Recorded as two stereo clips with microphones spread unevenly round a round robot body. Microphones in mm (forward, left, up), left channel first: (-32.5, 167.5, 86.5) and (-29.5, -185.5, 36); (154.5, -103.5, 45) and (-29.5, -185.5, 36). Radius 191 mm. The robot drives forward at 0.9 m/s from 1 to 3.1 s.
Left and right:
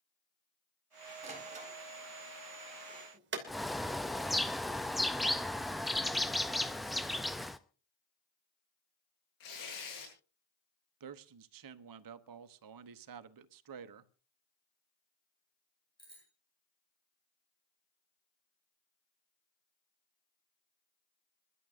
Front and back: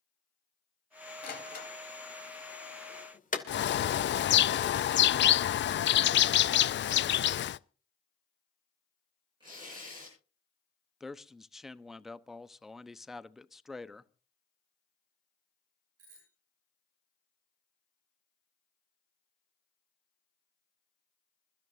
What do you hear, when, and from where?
1.2 s a door slam: 15° right, 4 m; by 3.4 s 30° right, 2.5 m
3.5 s a bird: 5° right, 0.5 m
9.4 s tearing paper: 125° left, 9.5 m
11.0 s a man speaking: 70° right, 1.0 m
16.0 s a bicycle bell: 165° left, 9.5 m